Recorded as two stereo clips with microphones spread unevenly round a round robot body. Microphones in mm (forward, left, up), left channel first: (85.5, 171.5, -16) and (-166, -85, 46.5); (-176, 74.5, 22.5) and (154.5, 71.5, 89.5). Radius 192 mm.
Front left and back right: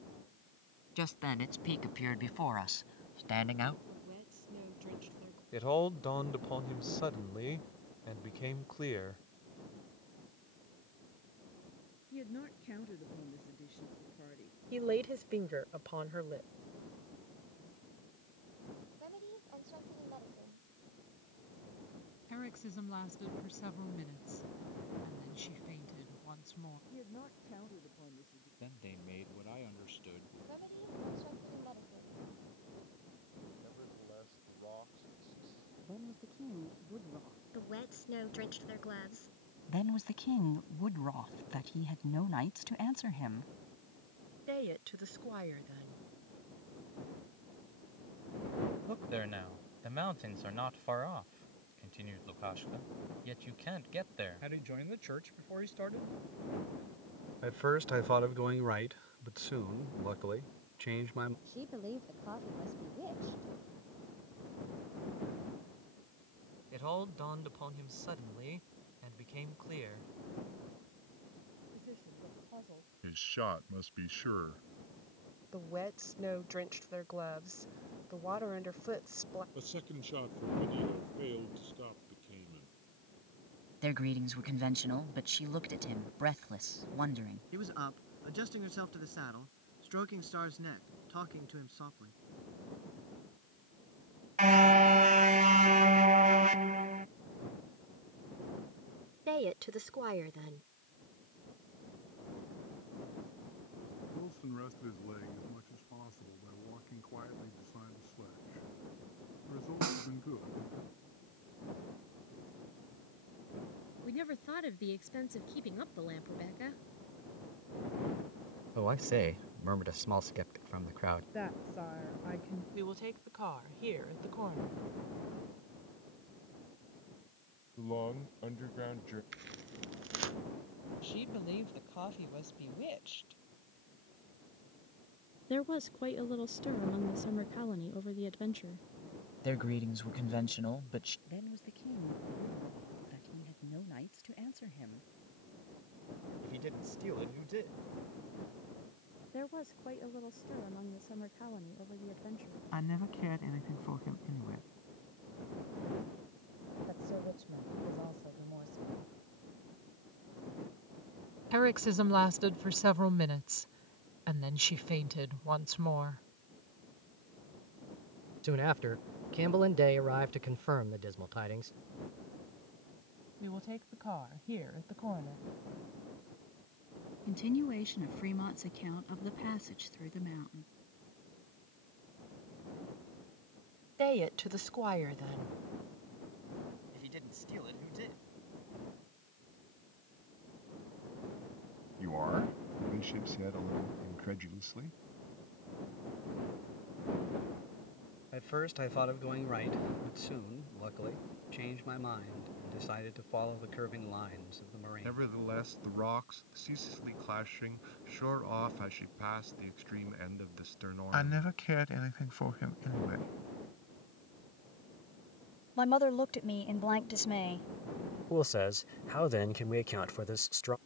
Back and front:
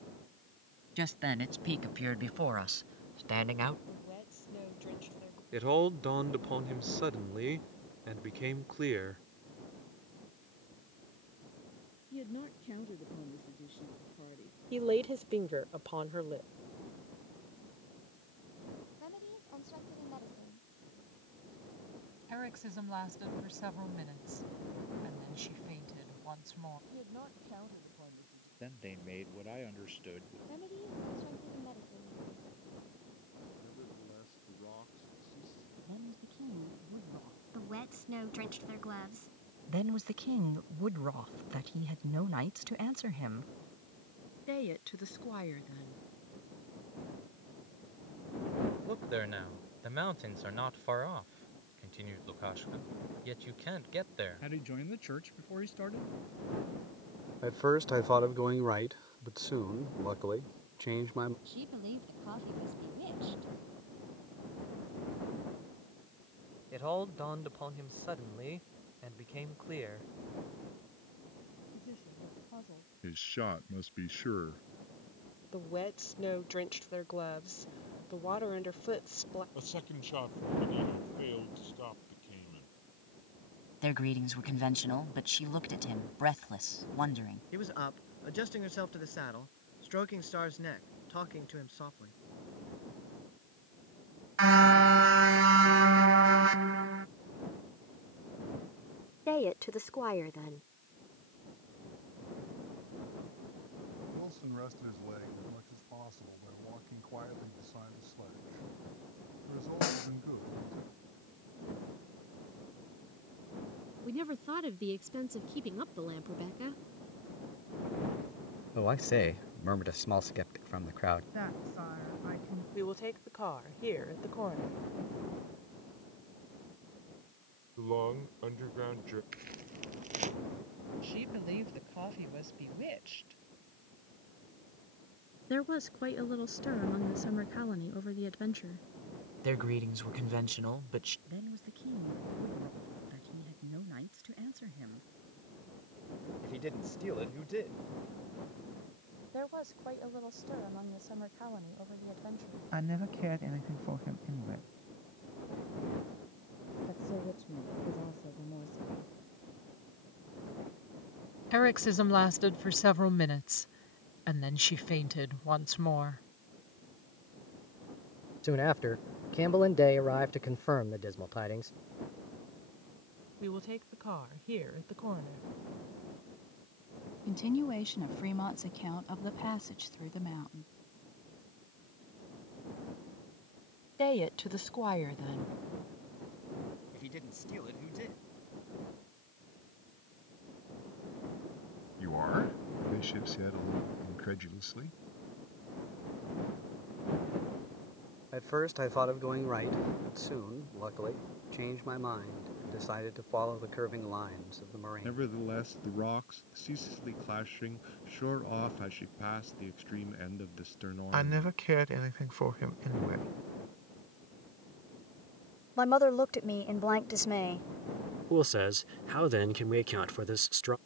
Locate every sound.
1.0 s a man speaking: 65° left; by 3.8 s 30° left
3.9 s a woman speaking: 175° left
5.5 s a man speaking: 30° left
12.1 s a woman speaking: 110° left
14.7 s a woman speaking: 80° right
19.0 s a woman speaking: 140° right
22.3 s a woman speaking: 20° right
26.9 s a woman speaking: 25° right
28.6 s a man speaking: 85° left
30.5 s a woman speaking: 105° right
33.6 s a man speaking: 120° right
35.8 s a woman speaking: 50° right
37.5 s a woman speaking: 45° left
39.7 s a woman speaking: 35° left
44.5 s a woman speaking: 140° right
48.9 s a man speaking: 60° right
54.4 s a man speaking: 130° right
57.4 s a man speaking: 90° right
61.5 s a woman speaking: 50° right
66.7 s a man speaking: 95° right
71.6 s a woman speaking: 140° right
73.0 s a man speaking: 115° right
75.5 s a woman speaking: 135° left
79.5 s a man speaking: 165° left
83.8 s a man speaking: straight behind
87.5 s a man speaking: 175° right
94.4 s a car horn: 60° right
99.3 s a woman speaking: 160° right
104.1 s a man speaking: 15° right
109.8 s a snare drum: 175° right
114.0 s a woman speaking: 75° left
118.8 s a man speaking: 155° right
121.3 s a woman speaking: 45° right
122.7 s a woman speaking: 125° right
127.8 s a man speaking: 15° right
129.3 s footsteps: 70° right; by 130.4 s 75° right
131.0 s a woman speaking: 10° left
135.5 s a woman speaking: 120° left
139.4 s a man speaking: 15° right
141.3 s a woman speaking: 15° left
146.4 s a man speaking: 105° right
149.3 s a woman speaking: 25° right
152.7 s a man speaking: 70° left
156.9 s a woman speaking: 105° right
161.5 s a woman speaking: straight behind
168.4 s a man speaking: 130° right
173.4 s a woman speaking: 50° right
177.3 s a woman speaking: 105° left
184.0 s a woman speaking: 115° right
186.9 s a man speaking: 125° right
192.0 s a man speaking: 155° left
198.3 s a man speaking: 90° left
205.0 s a man speaking: 115° right
211.1 s a man speaking: 20° left
215.8 s a woman speaking: 110° left
218.3 s a man speaking: straight ahead